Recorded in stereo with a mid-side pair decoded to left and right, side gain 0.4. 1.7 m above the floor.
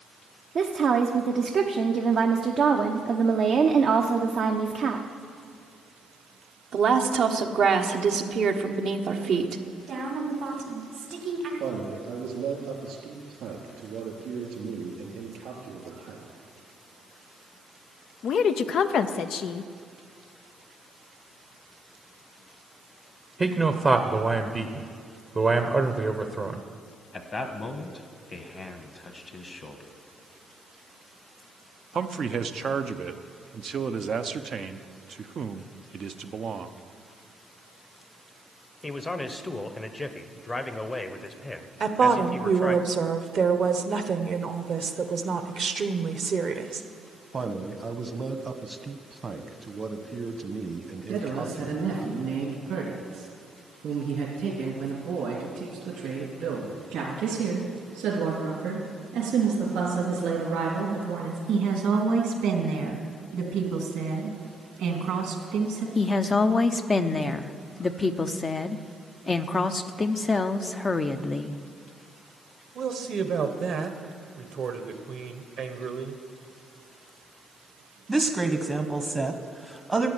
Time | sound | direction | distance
0.6 | a woman speaking | 50° right | 0.9 m
6.7 | a woman speaking | 60° right | 1.2 m
9.9 | a woman speaking | 65° right | 2 m
11.6 | a man speaking | 70° right | 3.5 m
18.2 | a woman speaking | 65° left | 0.6 m
23.4 | a man speaking | 25° right | 1.0 m
27.1 | a man speaking | 50° left | 1.4 m
31.9 | a man speaking | 50° right | 0.8 m
38.8 | a man speaking | 35° left | 1.0 m
41.8 | a woman speaking | 45° right | 1.2 m
47.3 | a man speaking | 35° right | 1.2 m
51.1 | a man speaking | 65° right | 2.5 m
56.9 | a woman speaking | 70° right | 3.5 m
61.5 | a woman speaking | 70° right | 3 m
66.0 | a woman speaking | 40° left | 0.8 m
72.8 | a man speaking | 55° right | 1.5 m
78.1 | a woman speaking | 20° right | 1.1 m